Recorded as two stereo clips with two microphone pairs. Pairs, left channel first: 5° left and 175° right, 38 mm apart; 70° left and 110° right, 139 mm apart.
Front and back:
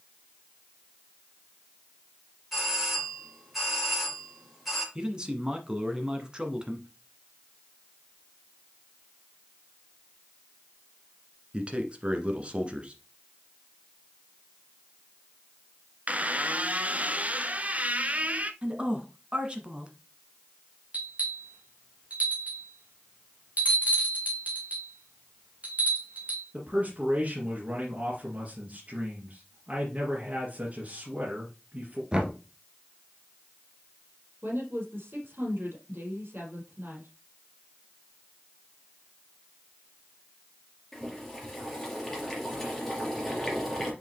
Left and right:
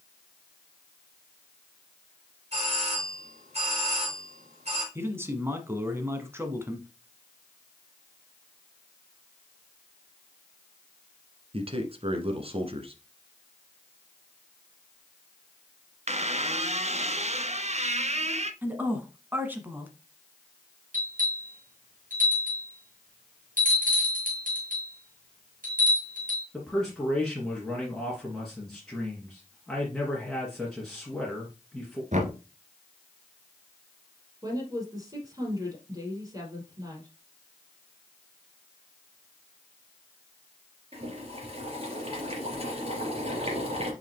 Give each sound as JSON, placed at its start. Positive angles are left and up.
{"t": 2.5, "sound": "a doorbell", "azimuth_deg": -90, "distance_m": 4.0}
{"t": 5.0, "sound": "a man speaking", "azimuth_deg": -160, "distance_m": 1.2}
{"t": 11.5, "sound": "a man speaking", "azimuth_deg": -130, "distance_m": 1.4}
{"t": 16.1, "sound": "a squeak", "azimuth_deg": -135, "distance_m": 0.6}
{"t": 18.6, "sound": "a woman speaking", "azimuth_deg": 180, "distance_m": 1.3}
{"t": 20.9, "sound": "a bell", "azimuth_deg": -125, "distance_m": 2.5}
{"t": 26.5, "sound": "a man speaking", "azimuth_deg": 155, "distance_m": 2.0}
{"t": 32.1, "sound": "knocking", "azimuth_deg": -115, "distance_m": 1.4}
{"t": 34.4, "sound": "a woman speaking", "azimuth_deg": -175, "distance_m": 3.5}
{"t": 40.9, "sound": "boiling", "azimuth_deg": -75, "distance_m": 3.0}